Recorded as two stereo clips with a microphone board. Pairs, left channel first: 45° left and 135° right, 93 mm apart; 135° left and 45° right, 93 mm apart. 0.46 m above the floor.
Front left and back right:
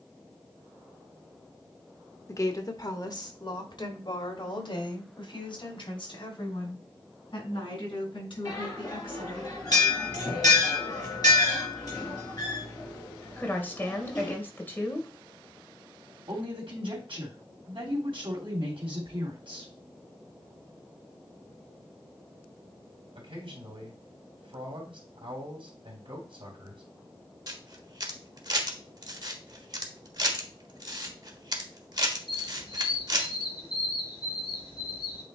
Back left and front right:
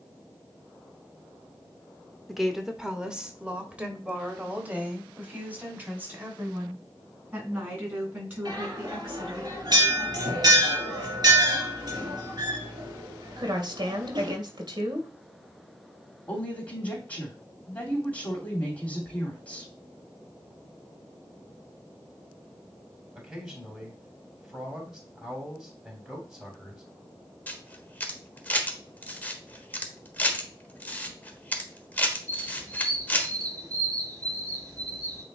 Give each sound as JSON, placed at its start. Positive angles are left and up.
{"t": 2.3, "sound": "a woman speaking", "azimuth_deg": 45, "distance_m": 1.1}
{"t": 8.4, "sound": "a bell", "azimuth_deg": 0, "distance_m": 3.0}
{"t": 13.4, "sound": "a woman speaking", "azimuth_deg": -20, "distance_m": 1.8}
{"t": 16.3, "sound": "a woman speaking", "azimuth_deg": -155, "distance_m": 2.5}
{"t": 23.1, "sound": "a man speaking", "azimuth_deg": -130, "distance_m": 3.5}
{"t": 27.5, "sound": "a camera shutter", "azimuth_deg": -160, "distance_m": 1.3}
{"t": 32.3, "sound": "a squeak", "azimuth_deg": 5, "distance_m": 4.5}